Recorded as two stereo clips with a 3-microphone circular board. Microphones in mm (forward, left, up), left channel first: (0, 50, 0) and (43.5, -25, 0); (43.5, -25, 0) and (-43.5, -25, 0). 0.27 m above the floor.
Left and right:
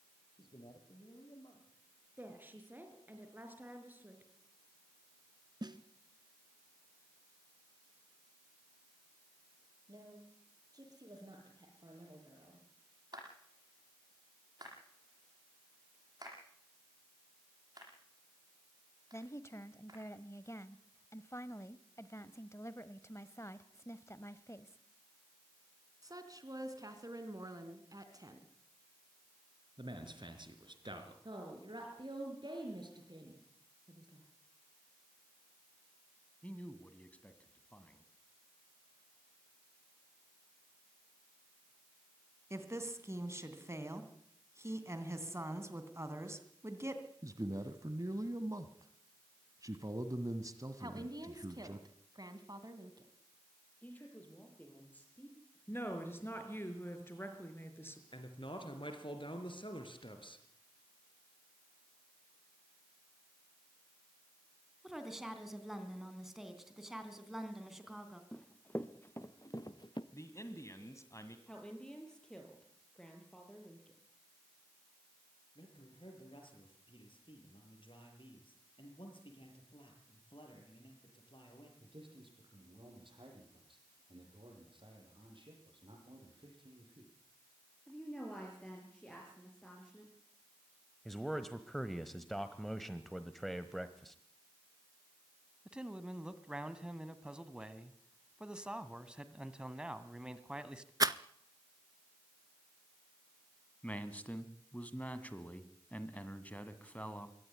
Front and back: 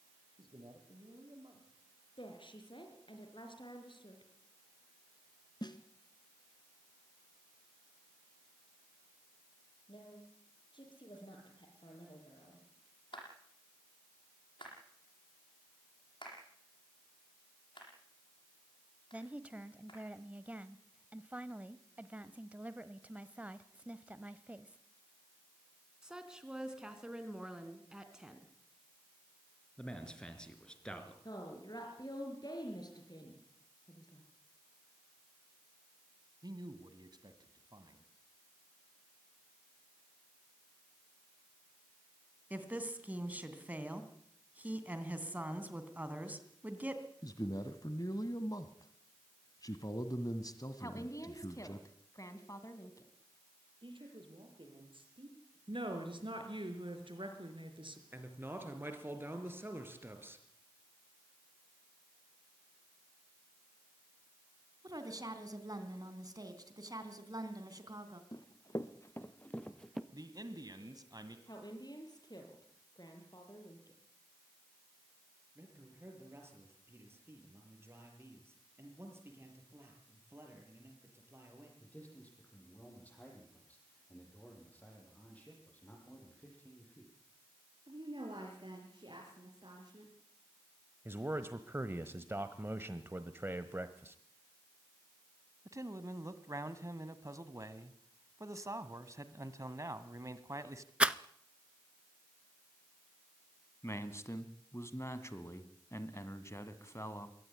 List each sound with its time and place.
0.4 s a man speaking: 145° left, 7 m
2.2 s a woman speaking: 5° left, 4.5 m
5.6 s a snare drum: 30° right, 1.5 m
9.9 s a woman speaking: 20° right, 8.5 m
13.1 s a clap: 20° right, 9 m
19.1 s a woman speaking: 120° left, 1.1 m
26.0 s a woman speaking: 100° right, 3 m
29.8 s a man speaking: 80° right, 3.5 m
31.2 s a woman speaking: 35° right, 5 m
36.4 s a man speaking: 170° right, 2 m
42.5 s a woman speaking: 110° right, 2.5 m
47.2 s a man speaking: 25° right, 1.5 m
50.8 s a woman speaking: 40° right, 2.5 m
53.8 s a woman speaking: 170° right, 7.5 m
55.7 s a woman speaking: straight behind, 4.5 m
58.1 s a man speaking: 115° left, 4 m
64.8 s a woman speaking: 145° right, 3 m
68.3 s running footsteps: 40° left, 2.0 m; by 70.0 s 90° left, 1.6 m
70.1 s a man speaking: 160° left, 1.8 m
71.5 s a woman speaking: 40° left, 5.5 m
75.5 s a man speaking: 120° left, 7.5 m
81.8 s a man speaking: 70° right, 9 m
87.9 s a woman speaking: 160° right, 5.5 m
91.0 s a man speaking: 155° right, 1.1 m
95.7 s a man speaking: 140° right, 1.5 m
101.0 s a rattle: 100° right, 0.7 m
103.8 s a man speaking: 50° left, 1.9 m